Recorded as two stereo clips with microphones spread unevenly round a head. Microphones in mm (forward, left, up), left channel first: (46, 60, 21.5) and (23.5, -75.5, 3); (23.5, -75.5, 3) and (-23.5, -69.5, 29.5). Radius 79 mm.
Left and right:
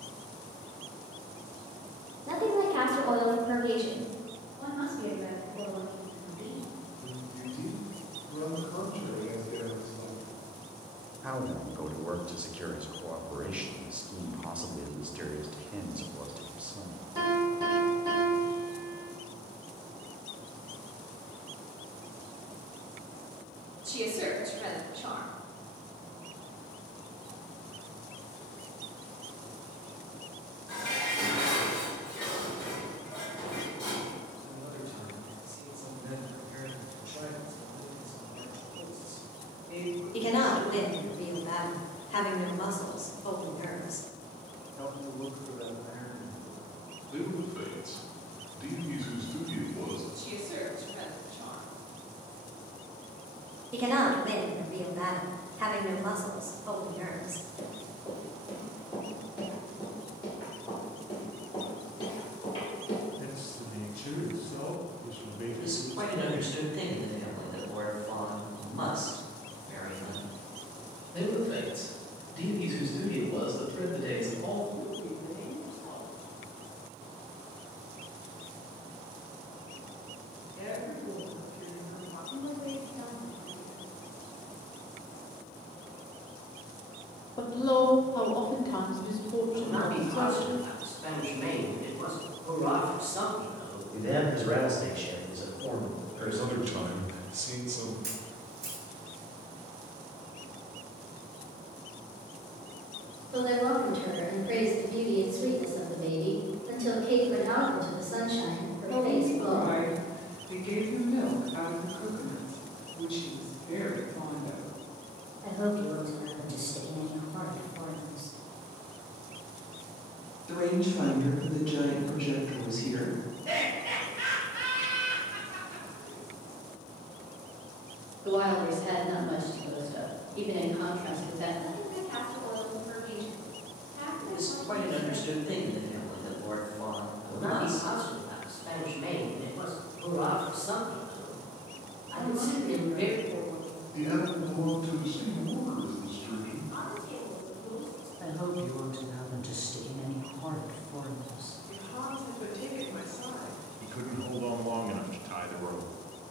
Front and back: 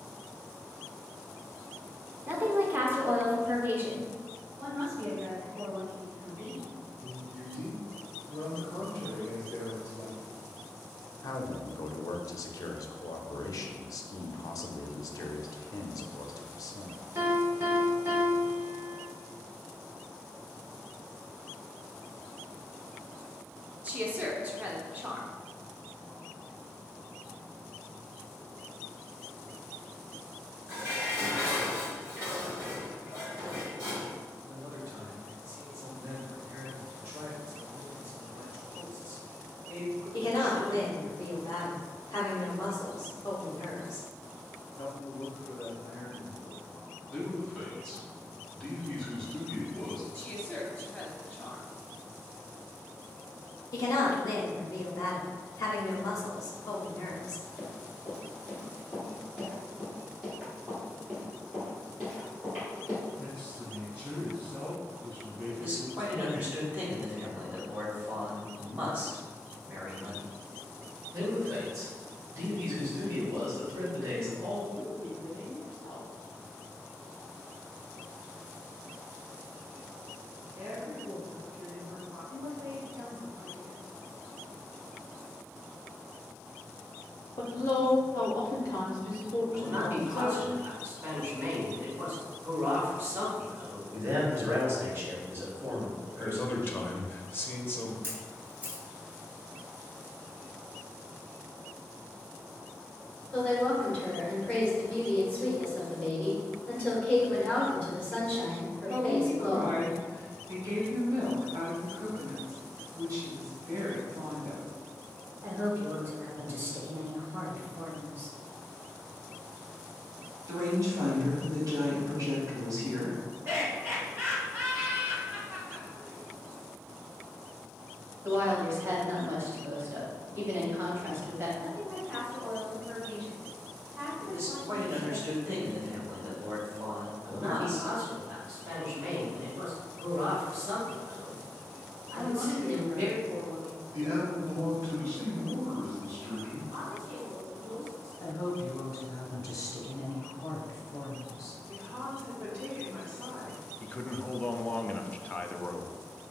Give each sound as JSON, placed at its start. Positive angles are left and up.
{"t": 2.3, "sound": "a woman speaking", "azimuth_deg": -170, "distance_m": 0.7}
{"t": 4.6, "sound": "a woman speaking", "azimuth_deg": -175, "distance_m": 1.0}
{"t": 7.0, "sound": "a man speaking", "azimuth_deg": 85, "distance_m": 0.9}
{"t": 11.2, "sound": "a man speaking", "azimuth_deg": -15, "distance_m": 0.5}
{"t": 17.1, "sound": "a piano", "azimuth_deg": -170, "distance_m": 0.9}
{"t": 23.8, "sound": "a woman speaking", "azimuth_deg": -160, "distance_m": 0.8}
{"t": 30.7, "sound": "dishes clattering", "azimuth_deg": 155, "distance_m": 1.3}
{"t": 34.4, "sound": "a man speaking", "azimuth_deg": -135, "distance_m": 1.0}
{"t": 40.1, "sound": "a woman speaking", "azimuth_deg": 65, "distance_m": 0.7}
{"t": 44.8, "sound": "a man speaking", "azimuth_deg": 45, "distance_m": 0.7}
{"t": 47.1, "sound": "a man speaking", "azimuth_deg": 165, "distance_m": 0.7}
{"t": 50.1, "sound": "a woman speaking", "azimuth_deg": -75, "distance_m": 1.6}
{"t": 53.7, "sound": "a woman speaking", "azimuth_deg": -25, "distance_m": 0.6}
{"t": 57.6, "sound": "running footsteps", "azimuth_deg": -130, "distance_m": 2.0}
{"t": 63.2, "sound": "a man speaking", "azimuth_deg": 75, "distance_m": 1.0}
{"t": 65.5, "sound": "a man speaking", "azimuth_deg": -140, "distance_m": 1.6}
{"t": 71.1, "sound": "a man speaking", "azimuth_deg": 160, "distance_m": 1.8}
{"t": 74.7, "sound": "a woman speaking", "azimuth_deg": 25, "distance_m": 0.8}
{"t": 80.5, "sound": "a woman speaking", "azimuth_deg": 110, "distance_m": 2.0}
{"t": 82.3, "sound": "a woman speaking", "azimuth_deg": -175, "distance_m": 1.1}
{"t": 87.4, "sound": "a woman speaking", "azimuth_deg": 40, "distance_m": 0.6}
{"t": 89.5, "sound": "a man speaking", "azimuth_deg": -155, "distance_m": 1.3}
{"t": 93.9, "sound": "a man speaking", "azimuth_deg": -145, "distance_m": 1.6}
{"t": 96.2, "sound": "a man speaking", "azimuth_deg": -60, "distance_m": 0.9}
{"t": 98.0, "sound": "a camera shutter", "azimuth_deg": -125, "distance_m": 1.8}
{"t": 103.3, "sound": "a woman speaking", "azimuth_deg": -80, "distance_m": 1.2}
{"t": 108.9, "sound": "a woman speaking", "azimuth_deg": 140, "distance_m": 1.0}
{"t": 115.4, "sound": "a woman speaking", "azimuth_deg": 180, "distance_m": 0.9}
{"t": 120.5, "sound": "a woman speaking", "azimuth_deg": 165, "distance_m": 1.4}
{"t": 123.5, "sound": "laughter", "azimuth_deg": -150, "distance_m": 1.2}
{"t": 128.2, "sound": "a woman speaking", "azimuth_deg": -150, "distance_m": 1.3}
{"t": 131.6, "sound": "a woman speaking", "azimuth_deg": 100, "distance_m": 1.7}
{"t": 134.2, "sound": "a man speaking", "azimuth_deg": 155, "distance_m": 1.0}
{"t": 137.2, "sound": "a man speaking", "azimuth_deg": 160, "distance_m": 1.6}
{"t": 142.1, "sound": "a woman speaking", "azimuth_deg": -125, "distance_m": 0.8}
{"t": 143.9, "sound": "a man speaking", "azimuth_deg": 145, "distance_m": 1.5}
{"t": 146.7, "sound": "a woman speaking", "azimuth_deg": 125, "distance_m": 2.0}
{"t": 148.2, "sound": "a woman speaking", "azimuth_deg": -5, "distance_m": 0.6}
{"t": 151.7, "sound": "a woman speaking", "azimuth_deg": 120, "distance_m": 1.0}
{"t": 153.8, "sound": "a man speaking", "azimuth_deg": -75, "distance_m": 0.5}